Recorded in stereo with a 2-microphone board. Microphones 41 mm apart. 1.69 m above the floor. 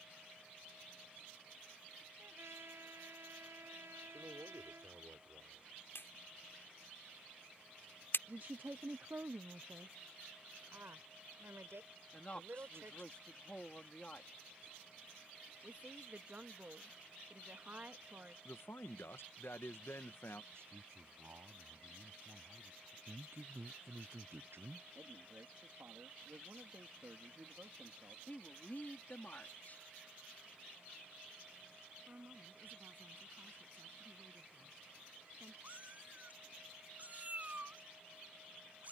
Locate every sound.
2.2 s a trumpet: 75° right (ahead or behind)
4.1 s a man speaking: 75° right (ahead or behind)
6.0 s a clap: 70° left (ahead or behind)
8.3 s a woman speaking: 45° right (ahead or behind)
10.7 s a woman speaking: 75° right (ahead or behind)
12.1 s a man speaking: 30° left (ahead or behind)
15.6 s a woman speaking: 40° right (ahead or behind)
18.4 s a man speaking: 70° left (ahead or behind)
20.5 s a man speaking: 70° right (ahead or behind)
23.1 s a man speaking: 70° right (ahead or behind)
24.9 s a man speaking: 85° right
28.3 s a woman speaking: 40° left (ahead or behind)
32.1 s a woman speaking: 55° right (ahead or behind)
35.6 s a cat meowing: 40° right (ahead or behind)